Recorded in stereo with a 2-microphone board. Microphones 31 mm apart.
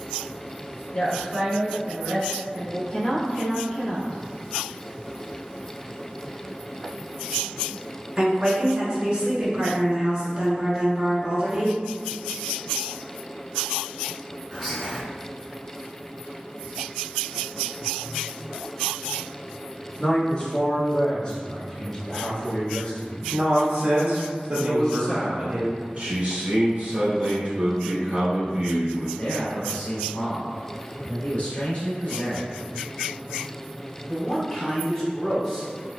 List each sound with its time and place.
0.9 s a woman speaking: 40° left (ahead or behind), 1.7 m; by 2.8 s 55° right (ahead or behind), 2 m
2.9 s a woman speaking: 20° left (ahead or behind), 1.7 m
8.2 s a woman speaking: 25° right (ahead or behind), 1.2 m
14.5 s whispering: centre (ahead or behind), 1.9 m
20.0 s a man speaking: 30° left (ahead or behind), 1.3 m
23.3 s a man speaking: 45° right (ahead or behind), 1.6 m
24.6 s a man speaking: 25° left (ahead or behind), 1.2 m
26.0 s a man speaking: 45° right (ahead or behind), 2.0 m
29.2 s a man speaking: 35° left (ahead or behind), 1.5 m
34.1 s a man speaking: 15° left (ahead or behind), 1.8 m